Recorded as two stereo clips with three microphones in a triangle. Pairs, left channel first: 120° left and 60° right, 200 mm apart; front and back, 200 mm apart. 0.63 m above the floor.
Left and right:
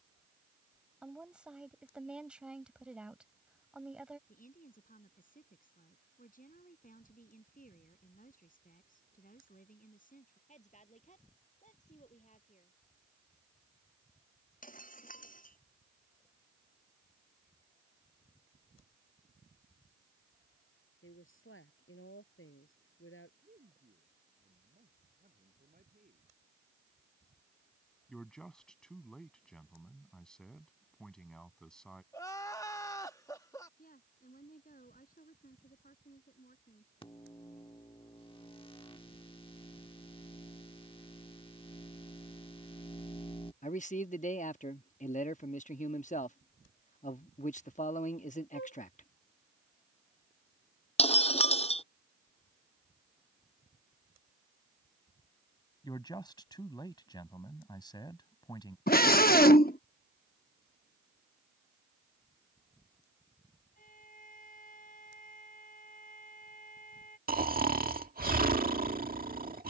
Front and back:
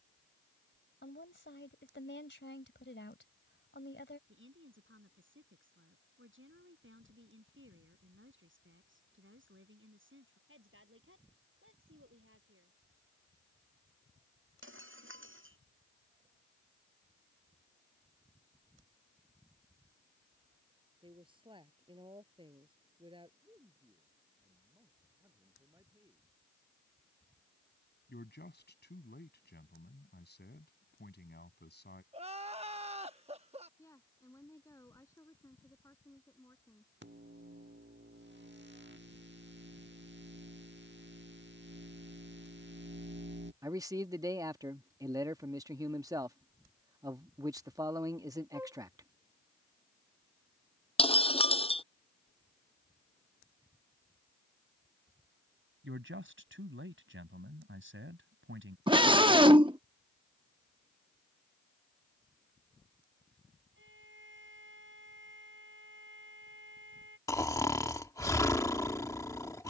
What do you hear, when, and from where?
1.0 s a woman speaking: 25° left
4.3 s a woman speaking: 165° left
10.5 s a woman speaking: 175° left
14.6 s breaking glass: 170° left
21.0 s a woman speaking: 115° left
23.4 s a man speaking: 105° right
28.1 s a man speaking: 35° left
32.1 s crying: straight behind
33.8 s a woman speaking: 75° left
37.0 s a microwave: straight behind
43.6 s a man speaking: 115° left
48.5 s a flute: 100° left
51.0 s breaking glass: 60° left
55.8 s a man speaking: 170° right
58.9 s a scream: 120° left
63.8 s a violin: 165° left
67.3 s snoring: 70° right